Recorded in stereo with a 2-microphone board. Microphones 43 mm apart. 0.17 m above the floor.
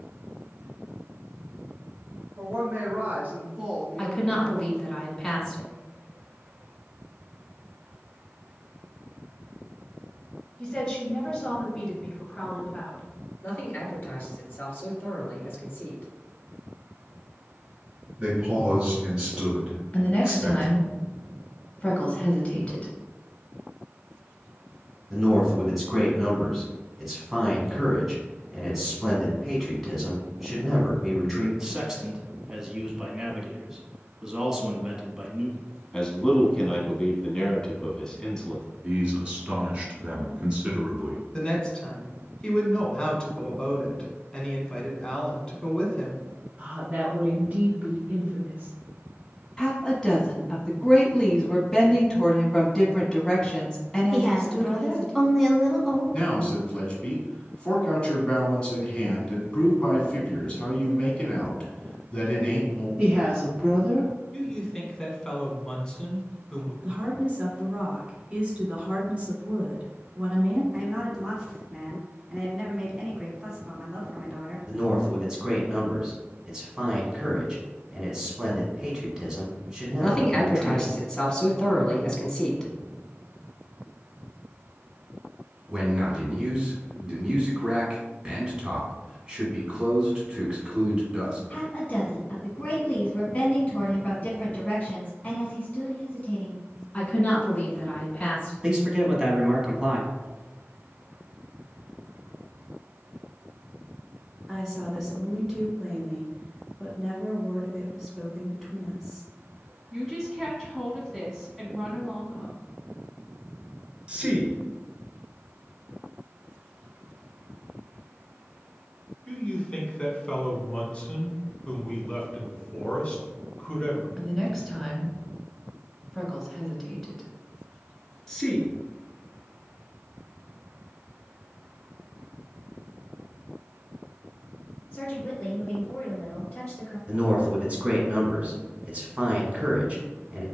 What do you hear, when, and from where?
2.4 s a woman speaking: 55° right (ahead or behind), 2 m; by 4.5 s 30° left (ahead or behind), 1.2 m
4.0 s a woman speaking: 15° left (ahead or behind), 1.2 m
10.6 s a woman speaking: 25° left (ahead or behind), 2.0 m
13.4 s a man speaking: 40° left (ahead or behind), 2 m
18.2 s a man speaking: 20° right (ahead or behind), 2 m
19.9 s a woman speaking: 30° left (ahead or behind), 1.5 m
25.1 s a man speaking: centre (ahead or behind), 1.7 m
31.6 s a man speaking: 10° right (ahead or behind), 1.0 m
35.9 s a man speaking: 15° left (ahead or behind), 1.1 m
38.8 s a man speaking: 25° right (ahead or behind), 1.7 m
41.3 s a woman speaking: 20° left (ahead or behind), 1.2 m
46.6 s a woman speaking: 30° right (ahead or behind), 1.7 m
49.6 s a woman speaking: 15° left (ahead or behind), 1.0 m
54.1 s a woman speaking: 5° left (ahead or behind), 1.1 m
56.1 s a man speaking: 25° left (ahead or behind), 1.5 m
63.0 s a woman speaking: 30° right (ahead or behind), 1.5 m
64.3 s a man speaking: 20° left (ahead or behind), 1.1 m
66.8 s a woman speaking: 30° right (ahead or behind), 1.9 m
70.7 s a woman speaking: 15° right (ahead or behind), 1.7 m
74.7 s a man speaking: 15° right (ahead or behind), 1.5 m
80.0 s a man speaking: 15° left (ahead or behind), 1.3 m
85.7 s a man speaking: 20° right (ahead or behind), 1.7 m
91.5 s a woman speaking: 35° left (ahead or behind), 1.8 m
96.9 s a woman speaking: 25° left (ahead or behind), 1.5 m
98.6 s a man speaking: 15° right (ahead or behind), 1.0 m
104.5 s a woman speaking: centre (ahead or behind), 1.1 m
109.9 s a woman speaking: 5° left (ahead or behind), 1.0 m
114.1 s a man speaking: 25° right (ahead or behind), 1.1 m
119.3 s a man speaking: 30° left (ahead or behind), 1.2 m
124.2 s a woman speaking: 5° left (ahead or behind), 1.5 m
128.3 s a man speaking: 15° left (ahead or behind), 1.2 m
134.9 s a woman speaking: 30° left (ahead or behind), 2 m
137.1 s a man speaking: 30° right (ahead or behind), 1.4 m